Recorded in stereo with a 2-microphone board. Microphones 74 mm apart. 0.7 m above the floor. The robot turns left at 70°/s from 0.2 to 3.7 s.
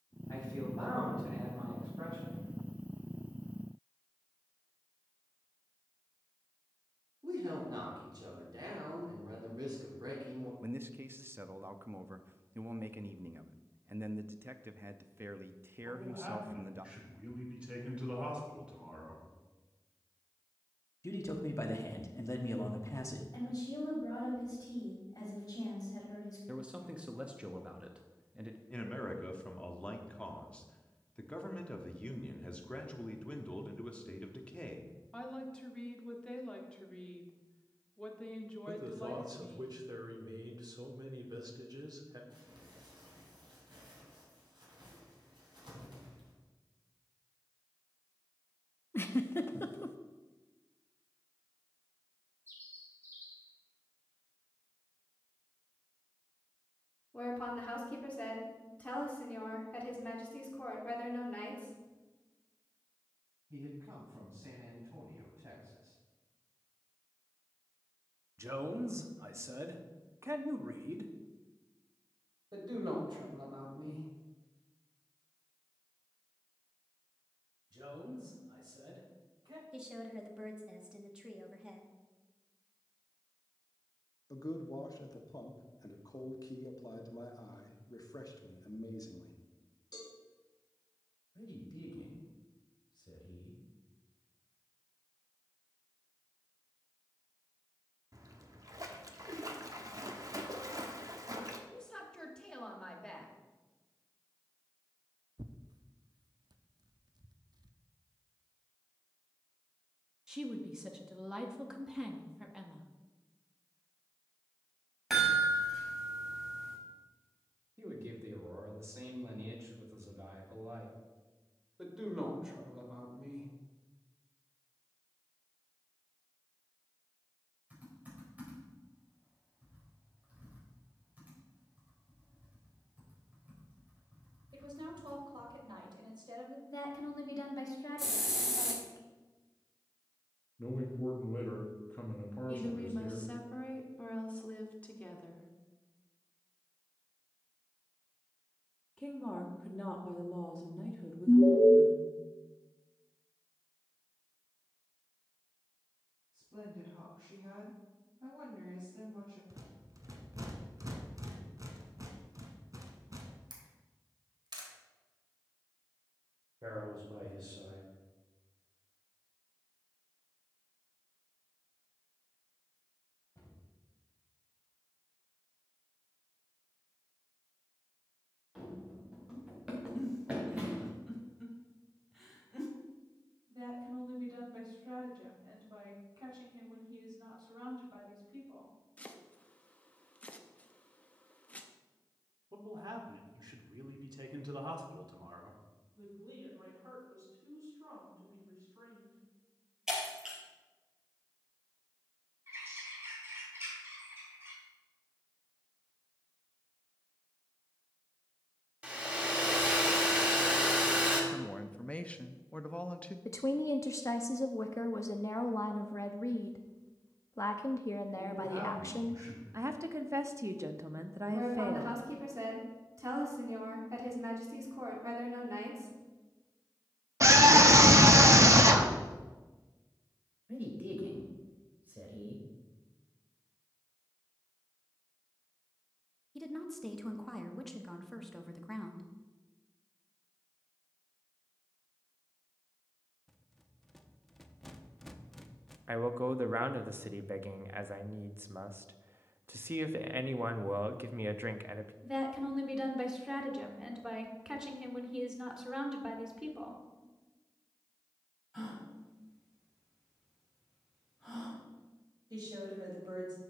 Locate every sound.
0.3 s a man speaking: 50° left, 3.5 m; by 2.5 s 105° right, 3.5 m
7.2 s a woman speaking: 65° right (ahead or behind), 2 m
10.6 s a man speaking: 35° right (ahead or behind), 0.5 m
15.8 s a man speaking: 15° right (ahead or behind), 3 m
21.0 s a man speaking: 40° left (ahead or behind), 1.2 m
23.3 s a woman speaking: 55° left (ahead or behind), 4 m
26.5 s a man speaking: 15° right (ahead or behind), 0.7 m
28.7 s a man speaking: 15° left (ahead or behind), 1.2 m
35.1 s a woman speaking: 10° left (ahead or behind), 1.3 m
38.7 s a man speaking: 60° right (ahead or behind), 1.6 m
42.3 s crumpling: 80° right, 3.5 m
48.9 s a giggle: 30° left (ahead or behind), 0.6 m
52.5 s a bird: 30° right (ahead or behind), 1.7 m
57.1 s a woman speaking: 15° left (ahead or behind), 2.5 m
63.5 s a man speaking: 40° right (ahead or behind), 4.5 m
68.4 s a man speaking: 40° right (ahead or behind), 1.0 m
72.5 s a man speaking: 75° right (ahead or behind), 3.5 m
77.7 s a man speaking: 75° right (ahead or behind), 4.5 m
79.7 s a woman speaking: 10° right (ahead or behind), 1.2 m
84.3 s a man speaking: 55° left (ahead or behind), 1.2 m
89.9 s a cowbell: 60° left (ahead or behind), 3 m
91.3 s a man speaking: 70° left (ahead or behind), 3 m
98.1 s a splash: 50° right (ahead or behind), 0.9 m
101.7 s a woman speaking: 10° left (ahead or behind), 1.6 m
105.4 s tearing paper: 65° right (ahead or behind), 0.6 m
110.3 s a woman speaking: 10° right (ahead or behind), 0.9 m
115.1 s a chime: centre (ahead or behind), 4 m
117.8 s a man speaking: 35° right (ahead or behind), 2.5 m
121.8 s a man speaking: 10° right (ahead or behind), 2 m
127.7 s typing on a keyboard: 20° right (ahead or behind), 4 m
134.5 s a woman speaking: 75° right (ahead or behind), 2.5 m
136.7 s a woman speaking: 50° left (ahead or behind), 1.7 m
138.0 s a hiss: 5° right (ahead or behind), 2 m
140.6 s a man speaking: 25° left (ahead or behind), 1.3 m
142.5 s a woman speaking: 15° left (ahead or behind), 1.5 m
149.0 s a woman speaking: 5° left (ahead or behind), 1.3 m
151.3 s an alarm: 15° right (ahead or behind), 5 m
156.3 s a woman speaking: 70° right (ahead or behind), 4.5 m
159.5 s a rattle: 50° right (ahead or behind), 1.4 m
163.5 s a camera shutter: 70° right (ahead or behind), 2 m
166.6 s a man speaking: 65° right (ahead or behind), 3 m
173.3 s a cupboard door: 35° left (ahead or behind), 3.5 m
178.6 s running footsteps: centre (ahead or behind), 4 m; by 180.9 s 20° right (ahead or behind), 3 m
179.9 s a giggle: centre (ahead or behind), 2 m
183.5 s a woman speaking: 70° right (ahead or behind), 4.5 m
189.0 s chopping: 15° left (ahead or behind), 0.7 m
192.5 s a man speaking: 65° right (ahead or behind), 1.6 m
195.9 s a woman speaking: 50° right (ahead or behind), 4 m
199.9 s breaking glass: 5° right (ahead or behind), 4.5 m
202.5 s a bird: 35° right (ahead or behind), 4 m
208.8 s a hair dryer: 15° right (ahead or behind), 1.6 m
211.3 s a woman speaking: 15° left (ahead or behind), 0.5 m
213.2 s a woman speaking: 40° left (ahead or behind), 0.6 m
218.2 s a man speaking: 50° right (ahead or behind), 2 m
219.5 s a woman speaking: 40° right (ahead or behind), 0.7 m
221.3 s a woman speaking: 45° right (ahead or behind), 1.8 m
227.2 s a scream: 40° right (ahead or behind), 1.1 m
230.5 s a man speaking: 25° right (ahead or behind), 3 m
236.3 s a woman speaking: 5° left (ahead or behind), 1.0 m
243.3 s a rattle: 5° left (ahead or behind), 0.6 m
245.9 s a man speaking: 30° right (ahead or behind), 0.6 m
252.0 s a woman speaking: 10° right (ahead or behind), 1.7 m
258.5 s a gasp: 5° right (ahead or behind), 5.5 m
262.3 s a woman speaking: 65° right (ahead or behind), 4 m